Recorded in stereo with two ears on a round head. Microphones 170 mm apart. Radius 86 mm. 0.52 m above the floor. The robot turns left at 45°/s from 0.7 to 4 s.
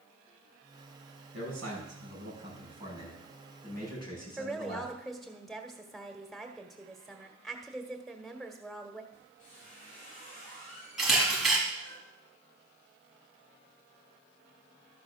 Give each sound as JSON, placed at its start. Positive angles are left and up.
{"t": 1.3, "sound": "a man speaking", "azimuth_deg": -85, "distance_m": 5.0}
{"t": 4.4, "sound": "a woman speaking", "side_deg": 0, "distance_m": 1.4}
{"t": 9.1, "sound": "a squeak", "side_deg": 45, "distance_m": 6.0}
{"t": 11.0, "sound": "a camera shutter", "side_deg": -5, "distance_m": 3.0}